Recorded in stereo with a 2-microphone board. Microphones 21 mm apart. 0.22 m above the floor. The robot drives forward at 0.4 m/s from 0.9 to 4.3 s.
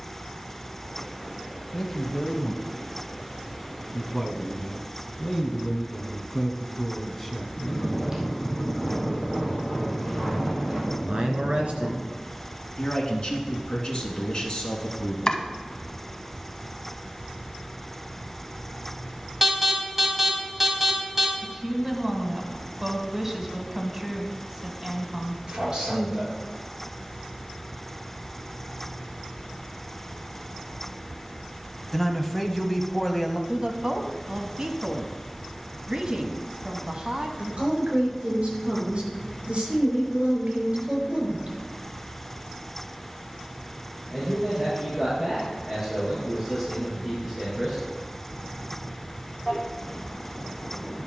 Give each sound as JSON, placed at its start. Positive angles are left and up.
{"t": 1.7, "sound": "a man speaking", "side_deg": 15, "distance_m": 1.0}
{"t": 7.6, "sound": "snoring", "side_deg": -20, "distance_m": 2.5}
{"t": 10.9, "sound": "a man speaking", "side_deg": -65, "distance_m": 2.5}
{"t": 12.8, "sound": "a man speaking", "side_deg": 40, "distance_m": 2.5}
{"t": 15.3, "sound": "chopping", "side_deg": 40, "distance_m": 1.2}
{"t": 19.4, "sound": "an alarm", "side_deg": -10, "distance_m": 2.5}
{"t": 21.4, "sound": "a woman speaking", "side_deg": -15, "distance_m": 1.7}
{"t": 25.5, "sound": "a man speaking", "side_deg": -35, "distance_m": 4.0}
{"t": 31.9, "sound": "a man speaking", "side_deg": 5, "distance_m": 1.2}
{"t": 33.5, "sound": "a woman speaking", "side_deg": -40, "distance_m": 1.3}
{"t": 37.4, "sound": "a woman speaking", "side_deg": -60, "distance_m": 3.5}
{"t": 44.1, "sound": "a man speaking", "side_deg": -10, "distance_m": 4.5}
{"t": 49.5, "sound": "a drawer", "side_deg": -10, "distance_m": 5.0}